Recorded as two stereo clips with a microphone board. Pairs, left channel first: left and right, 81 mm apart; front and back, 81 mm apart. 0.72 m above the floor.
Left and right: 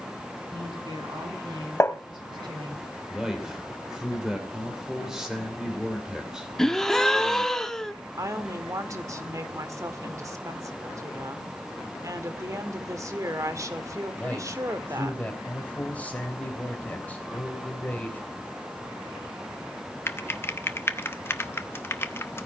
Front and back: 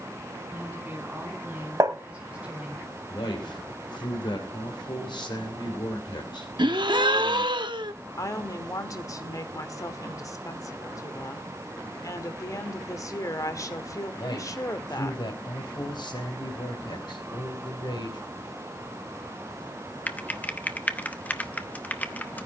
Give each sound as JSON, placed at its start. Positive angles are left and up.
{"t": 0.5, "sound": "a woman speaking", "azimuth_deg": -110, "distance_m": 7.0}
{"t": 1.8, "sound": "tapping", "azimuth_deg": 140, "distance_m": 1.0}
{"t": 3.1, "sound": "a man speaking", "azimuth_deg": -5, "distance_m": 3.5}
{"t": 6.6, "sound": "a gasp", "azimuth_deg": 175, "distance_m": 1.0}
{"t": 8.2, "sound": "a woman speaking", "azimuth_deg": -45, "distance_m": 1.6}
{"t": 14.2, "sound": "a man speaking", "azimuth_deg": 20, "distance_m": 3.0}
{"t": 20.1, "sound": "typing on a keyboard", "azimuth_deg": 55, "distance_m": 0.8}